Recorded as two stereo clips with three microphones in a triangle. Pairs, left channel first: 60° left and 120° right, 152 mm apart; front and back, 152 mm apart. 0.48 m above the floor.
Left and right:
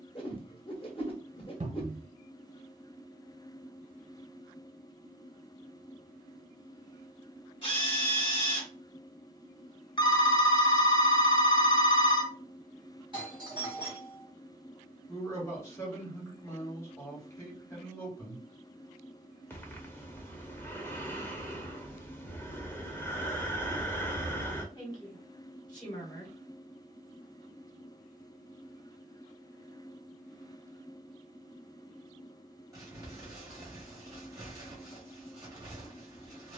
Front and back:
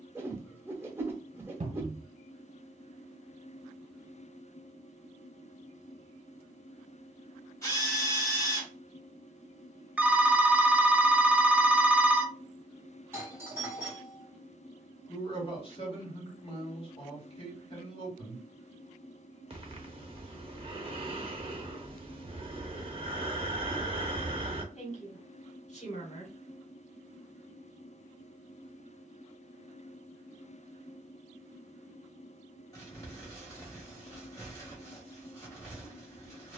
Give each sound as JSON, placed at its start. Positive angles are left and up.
{"t": 0.1, "sound": "a whoosh", "azimuth_deg": 105, "distance_m": 0.7}
{"t": 1.6, "sound": "a cupboard door", "azimuth_deg": -150, "distance_m": 1.2}
{"t": 7.6, "sound": "a drill", "azimuth_deg": 55, "distance_m": 1.3}
{"t": 10.0, "sound": "a phone ringing", "azimuth_deg": 100, "distance_m": 0.5}
{"t": 13.1, "sound": "a doorbell", "azimuth_deg": -120, "distance_m": 1.2}
{"t": 15.1, "sound": "a man speaking", "azimuth_deg": 5, "distance_m": 1.6}
{"t": 19.5, "sound": "breathing", "azimuth_deg": 130, "distance_m": 0.7}
{"t": 24.8, "sound": "a woman speaking", "azimuth_deg": 5, "distance_m": 1.4}
{"t": 32.7, "sound": "crumpling", "azimuth_deg": -65, "distance_m": 1.6}